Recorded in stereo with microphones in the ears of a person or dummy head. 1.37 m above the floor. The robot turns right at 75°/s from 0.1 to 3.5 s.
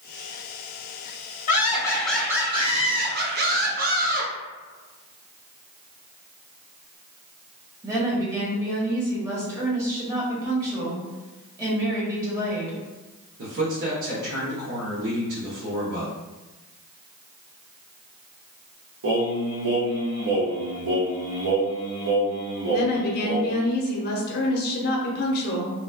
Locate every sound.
1.5 s laughter: 130° left, 0.7 m; by 4.3 s 75° right, 0.7 m
7.8 s a woman speaking: 15° right (ahead or behind), 1.0 m
13.4 s a man speaking: 70° right (ahead or behind), 0.8 m
19.0 s singing: 65° right (ahead or behind), 0.9 m
22.7 s a woman speaking: 50° left (ahead or behind), 0.7 m